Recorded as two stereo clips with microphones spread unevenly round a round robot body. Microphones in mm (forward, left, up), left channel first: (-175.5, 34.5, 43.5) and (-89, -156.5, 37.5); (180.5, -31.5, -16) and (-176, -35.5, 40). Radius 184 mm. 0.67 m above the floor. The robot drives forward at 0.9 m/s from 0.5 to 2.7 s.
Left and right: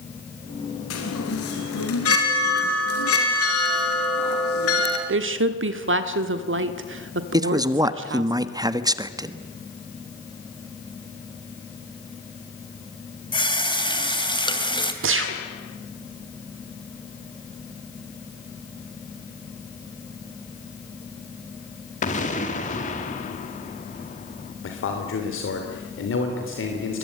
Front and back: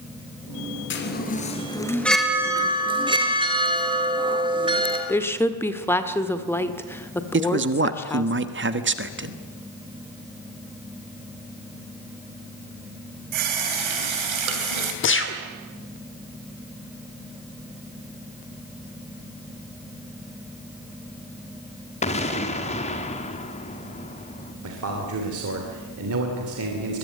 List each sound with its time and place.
0.9 s a chime: 65° left, 2.5 m; by 5.0 s 105° left, 2 m
5.1 s a woman speaking: 80° right, 1.5 m
7.3 s a man speaking: 125° right, 1.4 m
13.3 s a running tap: 175° right, 3 m
15.0 s a gunshot: 50° right, 2.5 m
22.0 s an explosion: 60° left, 1.8 m
24.6 s a man speaking: 125° left, 3 m